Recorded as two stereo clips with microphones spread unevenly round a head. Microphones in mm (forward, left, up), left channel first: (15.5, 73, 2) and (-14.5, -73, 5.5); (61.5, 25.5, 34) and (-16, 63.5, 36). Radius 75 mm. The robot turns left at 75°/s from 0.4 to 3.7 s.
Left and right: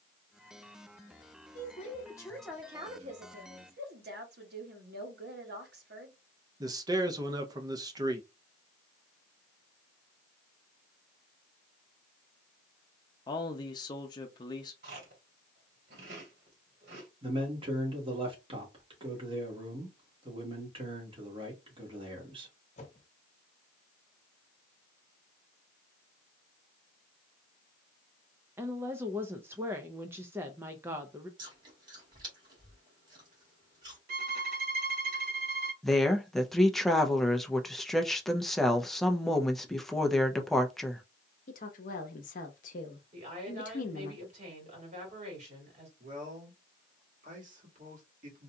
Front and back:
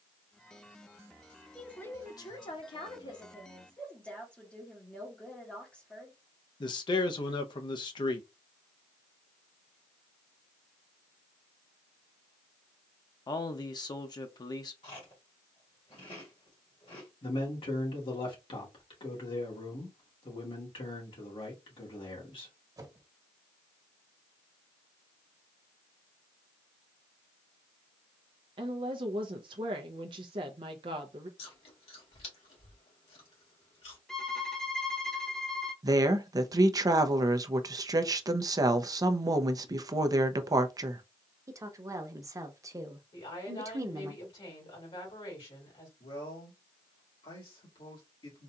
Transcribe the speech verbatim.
He's leaving the church on account of his opinions. His doubts would do him no good at Oxford. The stairs went up from the street. All these soldier police... The men turned to the left top to go to their room. The women turned to the right to go to theirs. And Eliza wasn't swearing when she said, my God, the... There, the three travelers were to stretch themselves some moments before their departure. He talked well himself, too. The iodine may be obtained on evaporation as... Well, I suppose it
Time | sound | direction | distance
1.6 | a woman speaking | 60° left | 1.3 m
6.6 | a man speaking | 40° right | 0.6 m
13.3 | a man speaking | 15° left | 0.6 m
14.8 | chewing | 75° right | 1.9 m
17.2 | a man speaking | 45° right | 1.6 m
22.8 | a whoosh | 115° left | 1.3 m
28.6 | a woman speaking | 175° right | 0.5 m
31.4 | chewing | 40° right | 2.0 m
34.1 | a violin | 110° right | 0.7 m
35.8 | a woman speaking | 165° left | 0.6 m
41.5 | a woman speaking | 105° left | 0.9 m
43.1 | a woman speaking | 60° right | 2.5 m
46.0 | a man speaking | 60° right | 1.9 m